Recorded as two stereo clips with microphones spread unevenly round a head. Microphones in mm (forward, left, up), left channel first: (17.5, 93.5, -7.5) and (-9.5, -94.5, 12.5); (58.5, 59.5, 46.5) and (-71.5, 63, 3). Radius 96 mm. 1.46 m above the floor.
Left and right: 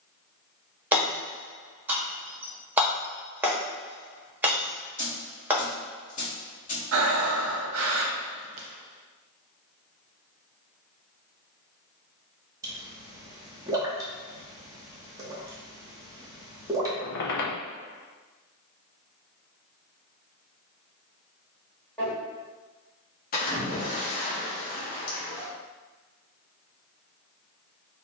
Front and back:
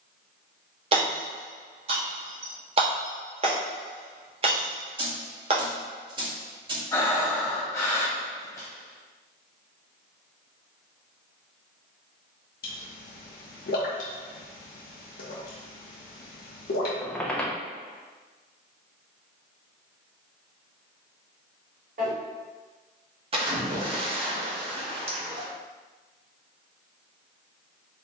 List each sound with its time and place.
0.9 s hammering: 145° right, 0.9 m
5.0 s a dropped coin: 120° left, 1.5 m
6.9 s breathing: 80° right, 0.6 m
12.6 s a pop: 25° right, 0.8 m
17.0 s a squeak: 65° left, 0.6 m
22.0 s a drawer: 170° left, 1.7 m
23.3 s a splash: 130° left, 1.0 m